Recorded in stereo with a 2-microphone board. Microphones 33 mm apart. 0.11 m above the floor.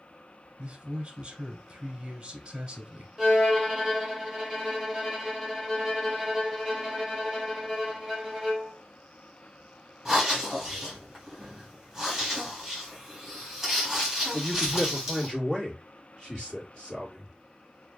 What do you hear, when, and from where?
0.6 s a man speaking: 20° right (ahead or behind), 1.1 m
3.2 s a violin: 5° right (ahead or behind), 2.5 m
10.1 s breathing: 10° right (ahead or behind), 3.5 m
14.3 s a man speaking: 25° left (ahead or behind), 2.5 m